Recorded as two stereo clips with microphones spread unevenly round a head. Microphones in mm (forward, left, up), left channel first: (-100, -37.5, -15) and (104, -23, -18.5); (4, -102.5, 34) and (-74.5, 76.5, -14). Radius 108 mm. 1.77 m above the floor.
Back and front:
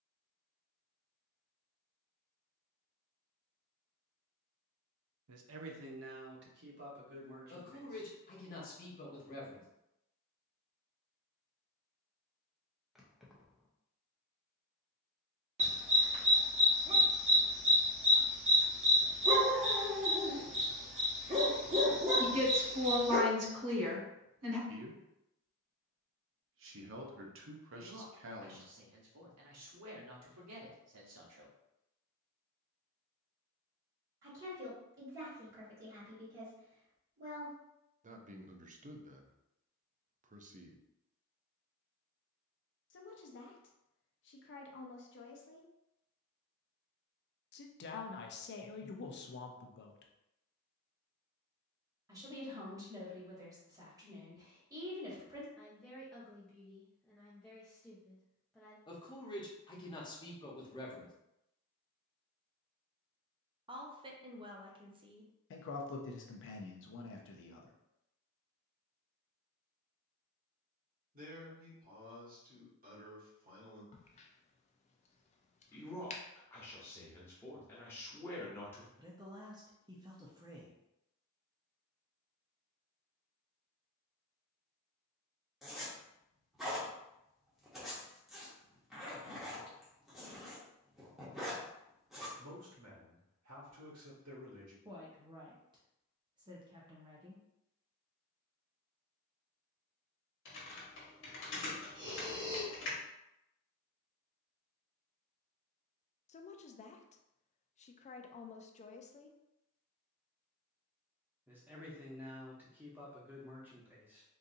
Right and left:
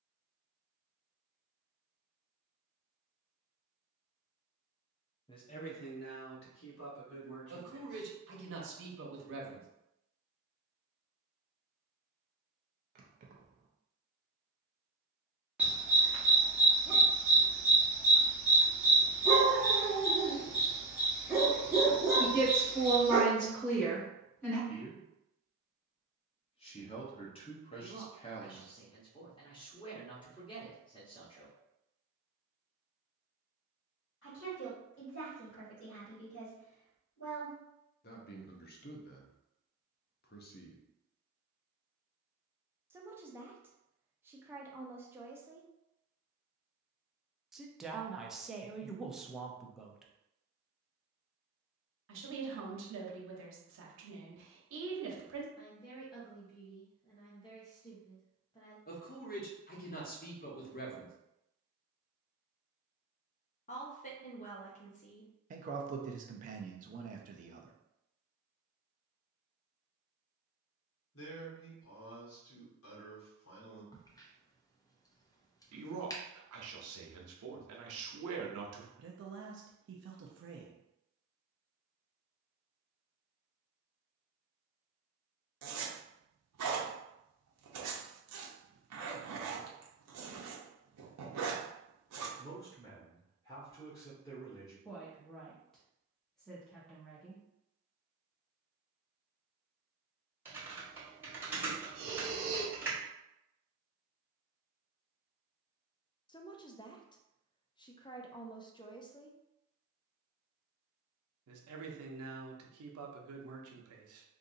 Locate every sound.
5.3 s a man speaking: straight ahead, 0.6 m; by 8.1 s 40° right, 2 m
7.5 s a man speaking: 140° left, 1.2 m
12.9 s keys jangling: 90° left, 0.6 m
15.6 s a dog barking: 5° left, 1.3 m
22.2 s a woman speaking: 20° left, 1.7 m
24.7 s a man speaking: 10° right, 0.7 m
27.8 s a man speaking: 5° left, 1.1 m
34.2 s a woman speaking: 25° right, 2.0 m
38.0 s a man speaking: 45° right, 0.5 m
42.9 s a woman speaking: 160° right, 0.8 m
47.5 s a woman speaking: 150° right, 0.6 m
52.1 s a woman speaking: 80° left, 0.9 m
55.6 s a woman speaking: 95° right, 0.8 m
58.9 s a man speaking: 105° right, 1.0 m
63.7 s a woman speaking: 55° right, 0.7 m
65.5 s a man speaking: 170° left, 0.5 m
71.1 s a man speaking: 45° right, 1.7 m
73.9 s a crack: 125° right, 0.6 m
75.7 s a man speaking: 105° left, 0.9 m
79.0 s a man speaking: 75° left, 0.5 m
85.6 s a zipper: 95° left, 0.8 m
92.4 s a man speaking: 5° left, 1.4 m
94.8 s a woman speaking: 25° right, 0.7 m
100.5 s typing on a keyboard: 160° right, 1.3 m
102.0 s breathing: 75° left, 1.0 m
106.3 s a woman speaking: 125° right, 0.5 m
111.5 s a man speaking: 85° left, 0.7 m